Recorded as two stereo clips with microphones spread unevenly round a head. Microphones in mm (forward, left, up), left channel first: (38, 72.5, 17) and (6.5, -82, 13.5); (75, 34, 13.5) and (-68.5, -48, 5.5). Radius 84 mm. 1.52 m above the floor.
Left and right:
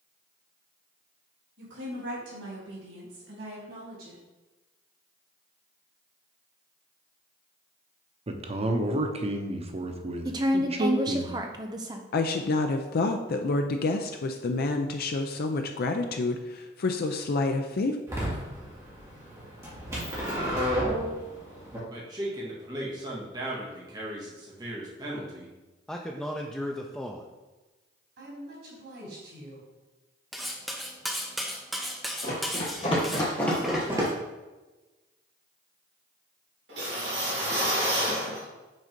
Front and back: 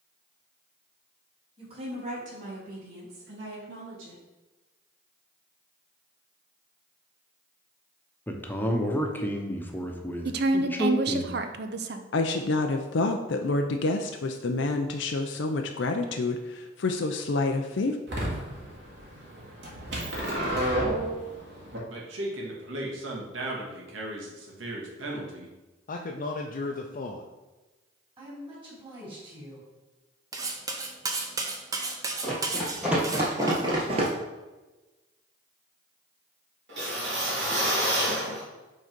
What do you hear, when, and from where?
1.6 s a woman speaking: 90° right, 3 m; by 4.2 s 150° right, 3 m
8.3 s a man speaking: 50° right, 0.9 m
10.2 s a woman speaking: 170° right, 0.6 m
12.1 s a woman speaking: 50° left, 0.5 m
18.1 s a door slam: 175° right, 1.9 m
21.9 s a man speaking: 170° right, 1.8 m
25.9 s a man speaking: 5° right, 0.6 m
28.2 s a woman speaking: 90° right, 3.5 m
30.3 s cutlery clinking: 165° left, 0.7 m
32.2 s running footsteps: 115° left, 3 m; by 34.1 s 150° right, 1.7 m
36.7 s a whoosh: 130° right, 2.5 m